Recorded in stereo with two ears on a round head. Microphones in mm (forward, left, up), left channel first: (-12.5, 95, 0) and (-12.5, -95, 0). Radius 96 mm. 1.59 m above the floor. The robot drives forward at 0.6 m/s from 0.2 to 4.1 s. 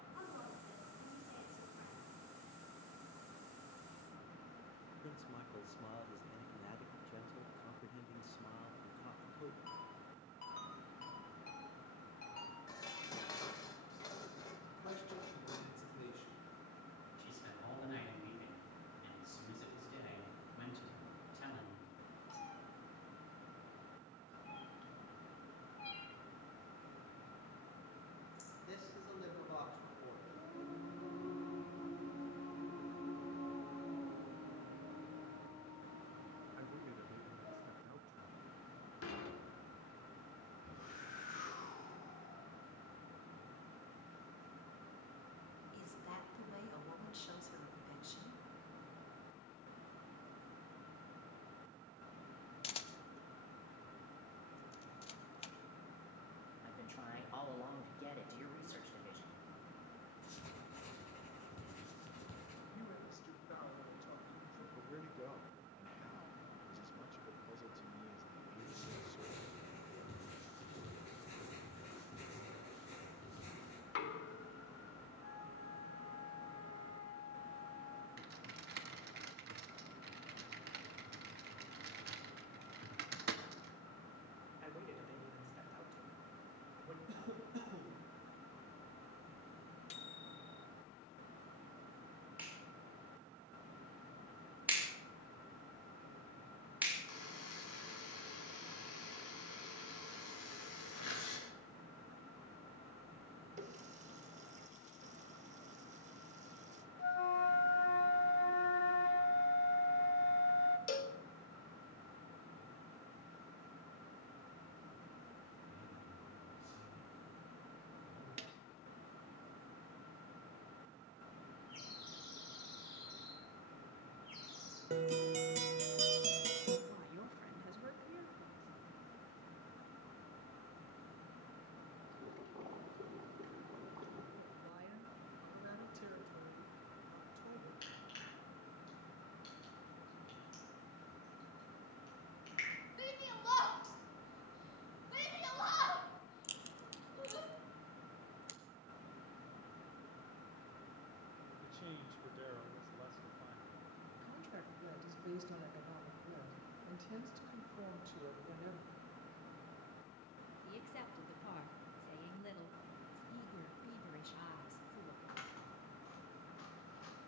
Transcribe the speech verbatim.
Prince Michael smiled his enigmatic, gentle, comprehending smile and caught the hope. Question of emancipation. She spent all the night in weeping, and as soon as it was day, went to him, telling, This is a LibriVox recording. I wonder the baby never stepped out too long. Is that the way a woman shows her affection? I've been trying all along to get into your research division. You and Mister Fowler are talking drivel. But where to go and how was as much of a puzzle to me as the eighty-six souls. I waited a bit and then stepped out to him. I wouldn't... Why, your friend has worked miracles. Of Lyon, Colorado Territory, October. Leave me alone! Leave me alone! The change for Darrow was less definable. Contract rent is based on economic rent and tends to conform to it whenever. He accepted the part, saying little, his eager, feverish eyes full of...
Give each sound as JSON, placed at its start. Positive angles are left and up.
{"t": 0.1, "sound": "a woman speaking", "side_deg": 85, "distance_m": 5.5}
{"t": 5.0, "sound": "a man speaking", "side_deg": 30, "distance_m": 0.8}
{"t": 9.7, "sound": "a ringtone", "side_deg": 40, "distance_m": 6.5}
{"t": 12.7, "sound": "dishes clattering", "side_deg": 15, "distance_m": 1.0}
{"t": 14.7, "sound": "a man speaking", "side_deg": 70, "distance_m": 5.5}
{"t": 17.2, "sound": "a man speaking", "side_deg": 55, "distance_m": 8.0}
{"t": 22.3, "sound": "a cat meowing", "side_deg": 30, "distance_m": 3.0}
{"t": 28.7, "sound": "a man speaking", "side_deg": 45, "distance_m": 4.5}
{"t": 30.3, "sound": "singing", "side_deg": 30, "distance_m": 9.0}
{"t": 36.5, "sound": "a man speaking", "side_deg": -80, "distance_m": 1.0}
{"t": 39.0, "sound": "dishes clattering", "side_deg": 80, "distance_m": 3.0}
{"t": 40.6, "sound": "a whoosh", "side_deg": 40, "distance_m": 1.9}
{"t": 45.7, "sound": "a woman speaking", "side_deg": 60, "distance_m": 3.0}
{"t": 52.6, "sound": "a camera shutter", "side_deg": 25, "distance_m": 0.8}
{"t": 56.6, "sound": "a man speaking", "side_deg": 10, "distance_m": 3.5}
{"t": 60.2, "sound": "writing", "side_deg": 35, "distance_m": 3.0}
{"t": 62.7, "sound": "a woman speaking", "side_deg": 55, "distance_m": 2.5}
{"t": 64.7, "sound": "a man speaking", "side_deg": 0, "distance_m": 1.3}
{"t": 68.6, "sound": "writing", "side_deg": 35, "distance_m": 10.0}
{"t": 73.9, "sound": "knocking", "side_deg": 55, "distance_m": 0.5}
{"t": 75.2, "sound": "a flute", "side_deg": 70, "distance_m": 5.0}
{"t": 78.2, "sound": "typing on a keyboard", "side_deg": -50, "distance_m": 1.4}
{"t": 84.6, "sound": "a man speaking", "side_deg": -5, "distance_m": 4.5}
{"t": 87.1, "sound": "a cough", "side_deg": -50, "distance_m": 2.0}
{"t": 89.9, "sound": "a microwave", "side_deg": 30, "distance_m": 0.7}
{"t": 92.4, "sound": "a clap", "side_deg": -5, "distance_m": 5.5}
{"t": 97.1, "sound": "a buzzer", "side_deg": 80, "distance_m": 4.0}
{"t": 103.6, "sound": "a running tap", "side_deg": -35, "distance_m": 0.8}
{"t": 107.0, "sound": "a flute", "side_deg": 55, "distance_m": 0.9}
{"t": 110.9, "sound": "a cowbell", "side_deg": 40, "distance_m": 0.9}
{"t": 115.7, "sound": "a man speaking", "side_deg": 35, "distance_m": 7.5}
{"t": 118.4, "sound": "a snare drum", "side_deg": -30, "distance_m": 1.2}
{"t": 121.7, "sound": "a bird", "side_deg": 45, "distance_m": 10.0}
{"t": 124.9, "sound": "a guitar", "side_deg": -35, "distance_m": 0.9}
{"t": 126.9, "sound": "a woman speaking", "side_deg": -55, "distance_m": 1.6}
{"t": 132.1, "sound": "boiling", "side_deg": -20, "distance_m": 3.5}
{"t": 134.4, "sound": "a woman speaking", "side_deg": -75, "distance_m": 2.0}
{"t": 137.8, "sound": "crushing", "side_deg": 25, "distance_m": 8.0}
{"t": 143.0, "sound": "a shout", "side_deg": 20, "distance_m": 3.0}
{"t": 146.4, "sound": "a crack", "side_deg": -10, "distance_m": 0.8}
{"t": 151.6, "sound": "a man speaking", "side_deg": -20, "distance_m": 1.0}
{"t": 154.2, "sound": "a woman speaking", "side_deg": -40, "distance_m": 2.0}
{"t": 160.6, "sound": "a woman speaking", "side_deg": 45, "distance_m": 1.2}
{"t": 165.3, "sound": "scissors", "side_deg": 70, "distance_m": 3.0}